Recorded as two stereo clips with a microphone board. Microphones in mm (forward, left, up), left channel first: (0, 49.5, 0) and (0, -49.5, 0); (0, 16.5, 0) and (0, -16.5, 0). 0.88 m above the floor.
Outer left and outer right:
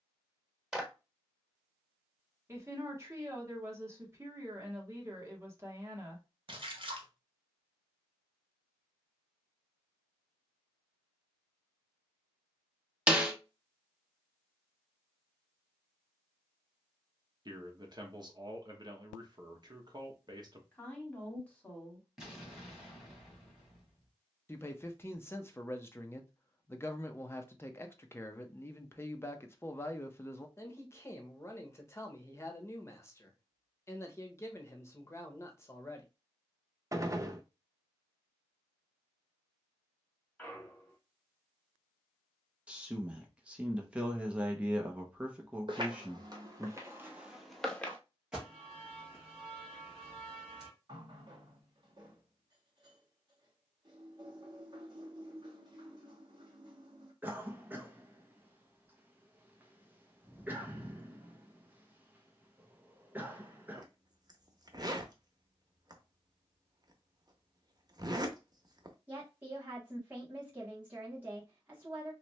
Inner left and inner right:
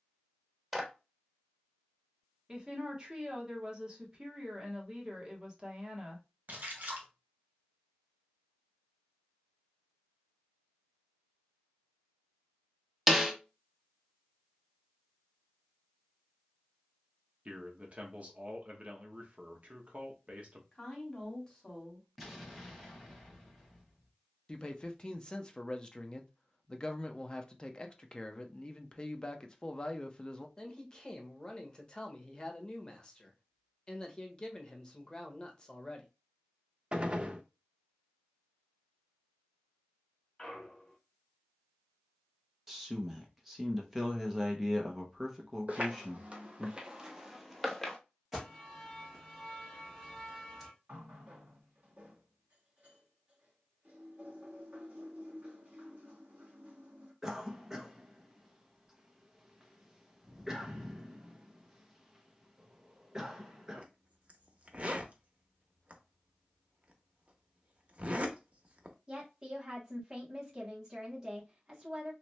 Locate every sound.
0.7 s a clap: 5° right (ahead or behind), 0.9 m
2.5 s a woman speaking: 30° right (ahead or behind), 1.4 m
6.5 s a splash: 60° right (ahead or behind), 0.9 m
13.1 s a snare drum: 10° right (ahead or behind), 0.8 m
17.4 s a man speaking: 45° right (ahead or behind), 1.0 m
20.7 s a woman speaking: 15° left (ahead or behind), 1.9 m
22.2 s an explosion: 5° right (ahead or behind), 1.5 m
24.5 s a man speaking: 25° left (ahead or behind), 0.6 m
30.6 s a man speaking: 25° left (ahead or behind), 0.9 m
36.9 s a gunshot: 35° right (ahead or behind), 0.6 m
40.4 s a clunk: 15° left (ahead or behind), 0.9 m
42.7 s a man speaking: 10° right (ahead or behind), 0.8 m
45.7 s footsteps: 55° right (ahead or behind), 1.4 m; by 48.0 s 20° left (ahead or behind), 0.9 m
48.3 s an alarm: 5° right (ahead or behind), 2 m
50.9 s a running tap: 45° right (ahead or behind), 1.7 m
57.2 s a cough: 20° right (ahead or behind), 0.8 m
63.8 s a zipper: 40° right (ahead or behind), 0.7 m
69.1 s a woman speaking: 15° right (ahead or behind), 1.6 m